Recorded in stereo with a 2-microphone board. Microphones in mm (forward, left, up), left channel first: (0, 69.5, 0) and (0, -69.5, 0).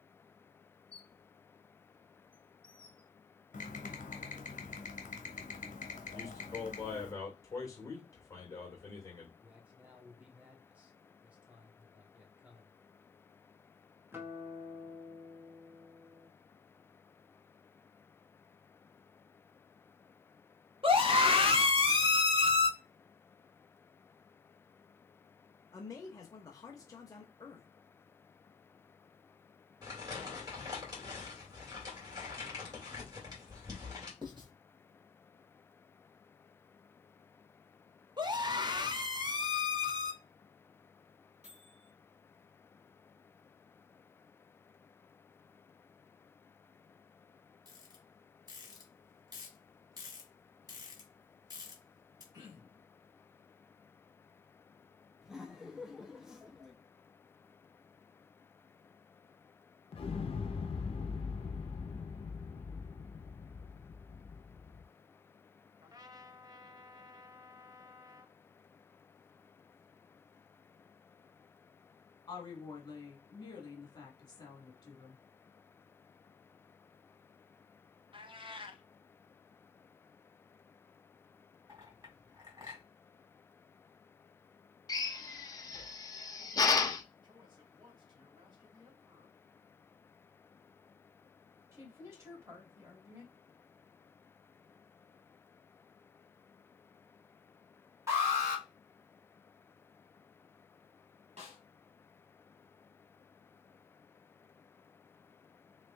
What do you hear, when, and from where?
0.9 s a squeak: 10° left (ahead or behind), 0.6 m
3.5 s typing on a keyboard: 70° left (ahead or behind), 1.2 m
6.1 s a man speaking: 25° left (ahead or behind), 2 m
9.4 s a man speaking: 10° right (ahead or behind), 1.4 m
14.1 s a guitar: 15° right (ahead or behind), 0.8 m
20.8 s a scream: 40° right (ahead or behind), 1.2 m
25.7 s a man speaking: 25° left (ahead or behind), 0.8 m
29.8 s crumpling: 25° right (ahead or behind), 2.5 m
34.2 s writing: 30° right (ahead or behind), 1.3 m
38.2 s a scream: 30° right (ahead or behind), 0.8 m
41.4 s a microwave: 55° right (ahead or behind), 1.7 m
47.6 s a rattle: 30° right (ahead or behind), 2.5 m
52.3 s throat clearing: 30° right (ahead or behind), 2.5 m
55.2 s laughter: 5° right (ahead or behind), 0.5 m
59.9 s an explosion: 45° left (ahead or behind), 0.7 m
65.8 s a trumpet: 30° right (ahead or behind), 0.6 m
72.3 s a woman speaking: 35° left (ahead or behind), 1.5 m
78.1 s a cat meowing: 40° right (ahead or behind), 0.6 m
81.7 s a clink: 25° right (ahead or behind), 2.5 m
84.9 s a drill: 30° left (ahead or behind), 0.6 m
87.2 s a man speaking: 30° right (ahead or behind), 2.5 m
91.7 s a woman speaking: 20° right (ahead or behind), 2.5 m
98.1 s an alarm: 20° right (ahead or behind), 2 m
101.4 s a snare drum: 50° right (ahead or behind), 2 m